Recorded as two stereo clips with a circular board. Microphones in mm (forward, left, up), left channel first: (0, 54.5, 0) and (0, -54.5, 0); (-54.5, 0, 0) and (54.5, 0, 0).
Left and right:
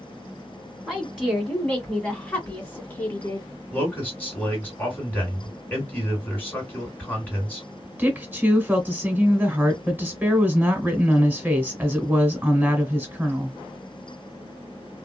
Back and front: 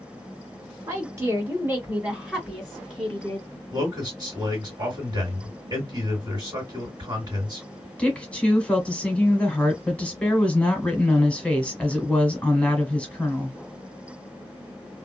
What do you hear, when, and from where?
0.9 s a woman speaking: 10° right, 1.7 m; by 3.5 s 115° left, 1.6 m
3.7 s a man speaking: 25° left, 2 m
8.0 s a woman speaking: 120° right, 1.1 m